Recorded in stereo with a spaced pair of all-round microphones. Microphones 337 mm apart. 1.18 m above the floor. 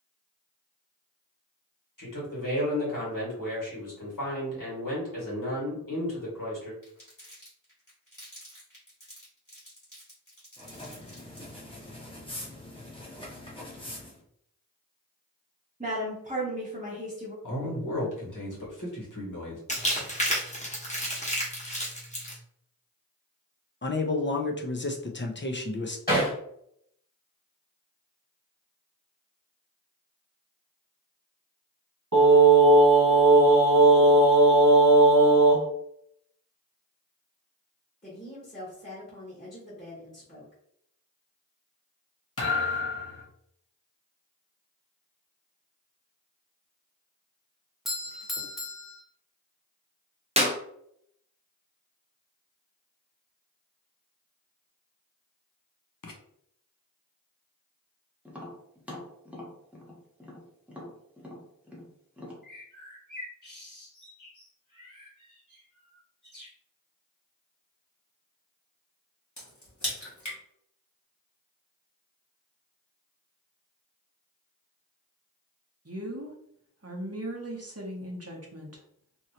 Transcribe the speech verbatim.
She took the veil in the convent where she was confined and went as a nun into the cloister. Madam, pardon me for my hasty work. Our own world contains but fifty-three million... Unable longer to resist the temptation to... Est oh. Then he himself sat upon the edge of the bed and spoke. You are merely sitting in judgment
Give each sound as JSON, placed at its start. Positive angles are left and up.
{"t": 2.0, "sound": "a man speaking", "side_deg": 70, "distance_m": 1.8}
{"t": 6.8, "sound": "crumpling", "side_deg": 60, "distance_m": 1.8}
{"t": 10.6, "sound": "writing", "side_deg": 15, "distance_m": 0.9}
{"t": 15.8, "sound": "a woman speaking", "side_deg": -20, "distance_m": 0.8}
{"t": 17.4, "sound": "a man speaking", "side_deg": 60, "distance_m": 1.4}
{"t": 19.7, "sound": "crumpling", "side_deg": 20, "distance_m": 1.1}
{"t": 23.8, "sound": "a man speaking", "side_deg": 35, "distance_m": 0.5}
{"t": 26.1, "sound": "hammering", "side_deg": 25, "distance_m": 1.6}
{"t": 32.1, "sound": "singing", "side_deg": -65, "distance_m": 1.3}
{"t": 38.0, "sound": "a woman speaking", "side_deg": 20, "distance_m": 1.2}
{"t": 42.4, "sound": "a thud", "side_deg": 40, "distance_m": 1.1}
{"t": 47.9, "sound": "a doorbell", "side_deg": 0, "distance_m": 0.6}
{"t": 50.4, "sound": "a clap", "side_deg": -20, "distance_m": 0.6}
{"t": 56.0, "sound": "writing", "side_deg": 70, "distance_m": 0.6}
{"t": 58.2, "sound": "tapping", "side_deg": -5, "distance_m": 0.9}
{"t": 62.4, "sound": "a bird", "side_deg": 60, "distance_m": 1.8}
{"t": 69.4, "sound": "a crack", "side_deg": 60, "distance_m": 1.3}
{"t": 75.8, "sound": "a woman speaking", "side_deg": -45, "distance_m": 0.7}